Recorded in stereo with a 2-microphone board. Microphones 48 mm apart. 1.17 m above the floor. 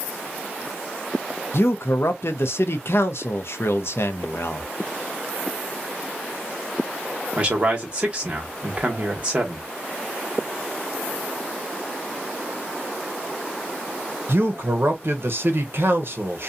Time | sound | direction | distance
1.5 | a man speaking | 65° left (ahead or behind) | 0.5 m
7.4 | a man speaking | 25° right (ahead or behind) | 1.2 m
14.3 | a man speaking | 55° right (ahead or behind) | 0.8 m